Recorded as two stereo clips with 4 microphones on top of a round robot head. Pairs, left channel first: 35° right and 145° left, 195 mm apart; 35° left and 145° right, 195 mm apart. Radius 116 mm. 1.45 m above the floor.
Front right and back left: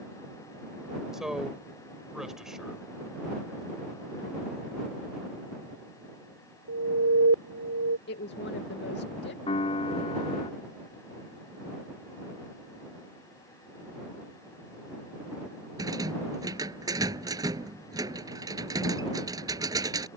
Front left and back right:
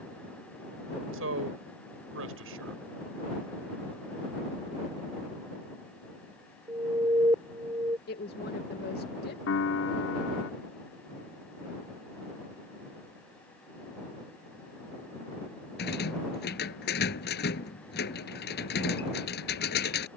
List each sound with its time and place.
1.1 s a man speaking: 130° right
6.7 s an alarm: 140° left
8.1 s a woman speaking: 5° right
9.5 s a piano: 25° left
15.8 s a rattle: 70° left